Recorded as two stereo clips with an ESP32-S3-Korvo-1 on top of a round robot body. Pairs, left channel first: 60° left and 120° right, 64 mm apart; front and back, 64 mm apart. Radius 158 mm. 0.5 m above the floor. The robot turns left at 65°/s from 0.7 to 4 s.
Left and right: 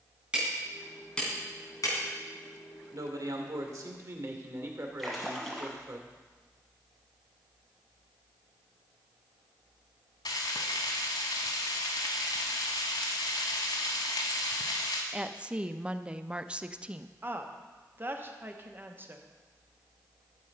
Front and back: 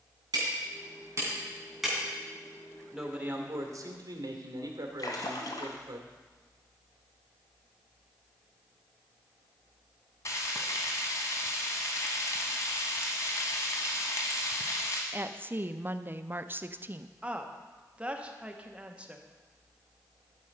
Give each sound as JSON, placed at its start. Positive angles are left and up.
{"t": 0.3, "sound": "hammering", "azimuth_deg": 165, "distance_m": 3.5}
{"t": 2.9, "sound": "a man speaking", "azimuth_deg": -95, "distance_m": 2.0}
{"t": 5.0, "sound": "a splash", "azimuth_deg": -30, "distance_m": 0.7}
{"t": 10.2, "sound": "frying", "azimuth_deg": 45, "distance_m": 0.8}
{"t": 15.1, "sound": "a woman speaking", "azimuth_deg": 180, "distance_m": 0.7}
{"t": 17.2, "sound": "a woman speaking", "azimuth_deg": -120, "distance_m": 1.3}